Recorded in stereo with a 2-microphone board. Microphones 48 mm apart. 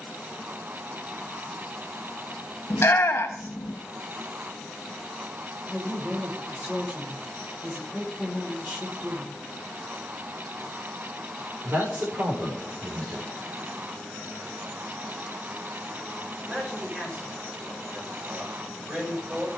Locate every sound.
2.7 s a shout: 65° left (ahead or behind), 1.9 m
5.7 s a woman speaking: 35° right (ahead or behind), 4 m
11.6 s a man speaking: 50° right (ahead or behind), 4.5 m
16.4 s a man speaking: 25° right (ahead or behind), 8 m